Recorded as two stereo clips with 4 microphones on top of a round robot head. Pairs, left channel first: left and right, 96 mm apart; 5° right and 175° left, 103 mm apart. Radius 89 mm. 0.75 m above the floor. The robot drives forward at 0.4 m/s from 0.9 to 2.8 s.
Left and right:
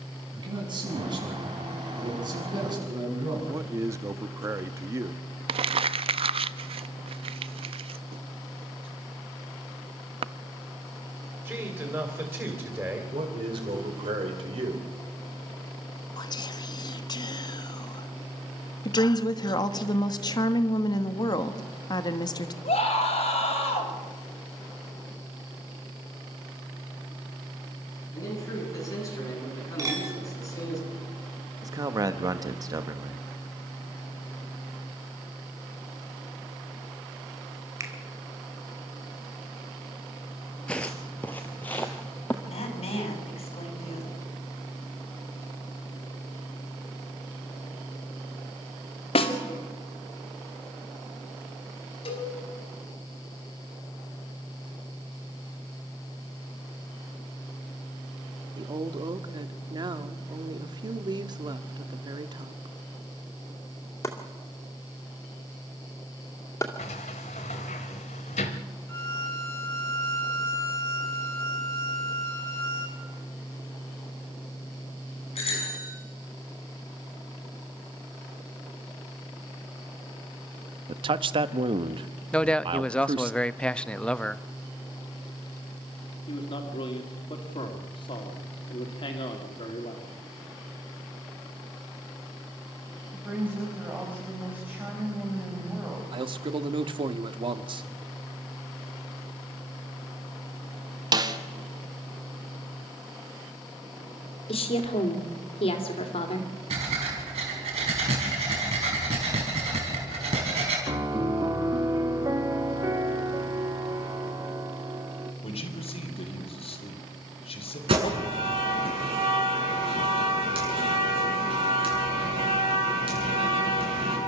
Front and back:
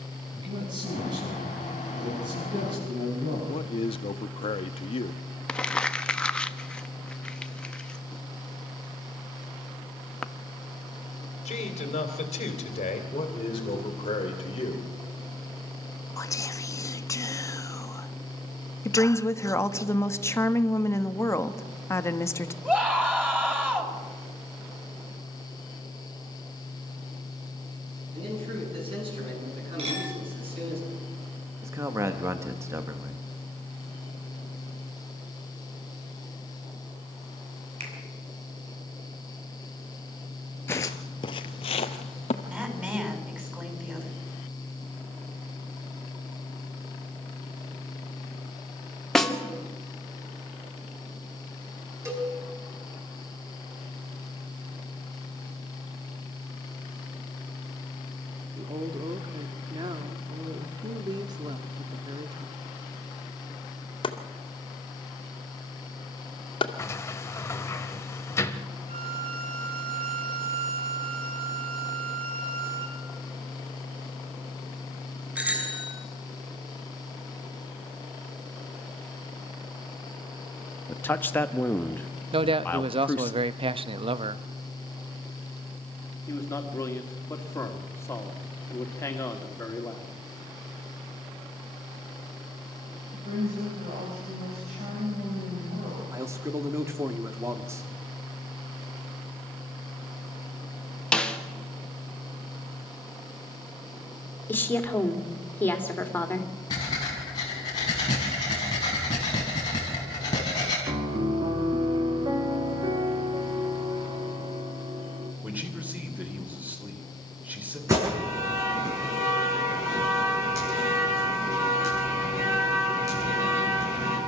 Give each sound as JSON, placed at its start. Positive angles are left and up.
{"t": 0.3, "sound": "a man speaking", "azimuth_deg": -130, "distance_m": 8.0}
{"t": 3.5, "sound": "a man speaking", "azimuth_deg": -30, "distance_m": 0.9}
{"t": 5.5, "sound": "crumpling", "azimuth_deg": -85, "distance_m": 0.6}
{"t": 11.4, "sound": "a man speaking", "azimuth_deg": -15, "distance_m": 3.0}
{"t": 13.1, "sound": "a man speaking", "azimuth_deg": -50, "distance_m": 3.0}
{"t": 16.2, "sound": "whispering", "azimuth_deg": 55, "distance_m": 0.9}
{"t": 18.9, "sound": "a woman speaking", "azimuth_deg": 55, "distance_m": 1.3}
{"t": 22.6, "sound": "a scream", "azimuth_deg": 100, "distance_m": 5.5}
{"t": 28.1, "sound": "a man speaking", "azimuth_deg": 145, "distance_m": 10.0}
{"t": 29.8, "sound": "a clink", "azimuth_deg": -145, "distance_m": 6.0}
{"t": 31.6, "sound": "a man speaking", "azimuth_deg": -125, "distance_m": 1.1}
{"t": 37.8, "sound": "a finger snap", "azimuth_deg": -145, "distance_m": 3.5}
{"t": 40.7, "sound": "footsteps", "azimuth_deg": 20, "distance_m": 0.7}
{"t": 42.4, "sound": "a woman speaking", "azimuth_deg": 105, "distance_m": 6.5}
{"t": 49.1, "sound": "a snare drum", "azimuth_deg": 85, "distance_m": 2.5}
{"t": 52.0, "sound": "a cowbell", "azimuth_deg": 115, "distance_m": 5.5}
{"t": 58.5, "sound": "a woman speaking", "azimuth_deg": -130, "distance_m": 1.4}
{"t": 64.0, "sound": "chopping", "azimuth_deg": 25, "distance_m": 2.0}
{"t": 66.8, "sound": "a sliding door", "azimuth_deg": 60, "distance_m": 1.0}
{"t": 68.9, "sound": "a violin", "azimuth_deg": 155, "distance_m": 5.0}
{"t": 75.3, "sound": "a bicycle bell", "azimuth_deg": 105, "distance_m": 8.5}
{"t": 80.9, "sound": "a man speaking", "azimuth_deg": -75, "distance_m": 0.8}
{"t": 82.3, "sound": "a man speaking", "azimuth_deg": 170, "distance_m": 0.6}
{"t": 86.3, "sound": "a man speaking", "azimuth_deg": 60, "distance_m": 2.5}
{"t": 93.1, "sound": "a woman speaking", "azimuth_deg": -160, "distance_m": 5.0}
{"t": 96.1, "sound": "a man speaking", "azimuth_deg": -115, "distance_m": 1.6}
{"t": 101.1, "sound": "a snare drum", "azimuth_deg": -80, "distance_m": 1.4}
{"t": 104.5, "sound": "a woman speaking", "azimuth_deg": 70, "distance_m": 2.5}
{"t": 106.7, "sound": "breathing", "azimuth_deg": -60, "distance_m": 5.0}
{"t": 110.9, "sound": "a piano", "azimuth_deg": -140, "distance_m": 1.9}
{"t": 115.4, "sound": "a man speaking", "azimuth_deg": 100, "distance_m": 3.5}
{"t": 117.9, "sound": "an alarm", "azimuth_deg": -115, "distance_m": 8.0}